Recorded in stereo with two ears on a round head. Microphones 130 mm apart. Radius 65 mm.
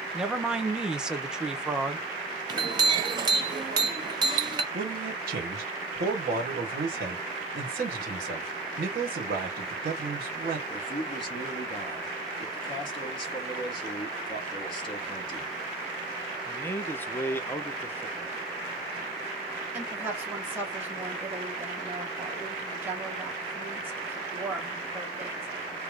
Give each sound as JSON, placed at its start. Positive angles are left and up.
{"t": 0.1, "sound": "a woman speaking", "side_deg": -5, "distance_m": 0.6}
{"t": 2.5, "sound": "a clink", "side_deg": -30, "distance_m": 0.7}
{"t": 4.7, "sound": "a man speaking", "side_deg": -70, "distance_m": 1.2}
{"t": 10.7, "sound": "a man speaking", "side_deg": 30, "distance_m": 2.5}
{"t": 16.5, "sound": "a man speaking", "side_deg": 15, "distance_m": 0.7}
{"t": 19.7, "sound": "a woman speaking", "side_deg": -15, "distance_m": 1.3}